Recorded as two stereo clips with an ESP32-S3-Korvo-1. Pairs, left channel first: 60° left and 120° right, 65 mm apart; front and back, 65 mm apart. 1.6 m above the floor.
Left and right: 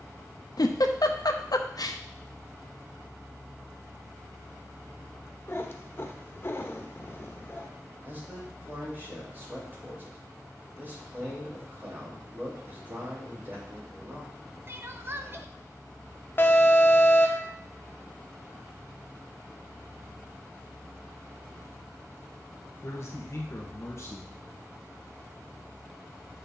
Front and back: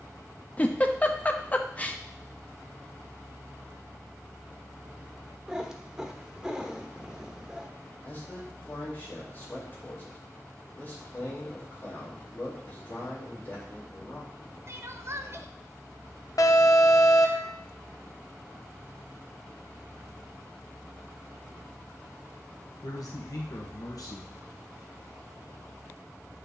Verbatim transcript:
As the flying ship swept towards it, this plain of cloud looked as dry and deathly as rock. They don't love me. Where was the anchor of mercy?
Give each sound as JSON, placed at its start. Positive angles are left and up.
{"t": 0.6, "sound": "a giggle", "azimuth_deg": 65, "distance_m": 0.7}
{"t": 5.5, "sound": "a cat meowing", "azimuth_deg": 100, "distance_m": 1.1}
{"t": 8.0, "sound": "a man speaking", "azimuth_deg": -60, "distance_m": 4.0}
{"t": 14.7, "sound": "crying", "azimuth_deg": -160, "distance_m": 0.8}
{"t": 16.4, "sound": "an alarm", "azimuth_deg": 10, "distance_m": 1.1}
{"t": 22.8, "sound": "a man speaking", "azimuth_deg": 20, "distance_m": 1.6}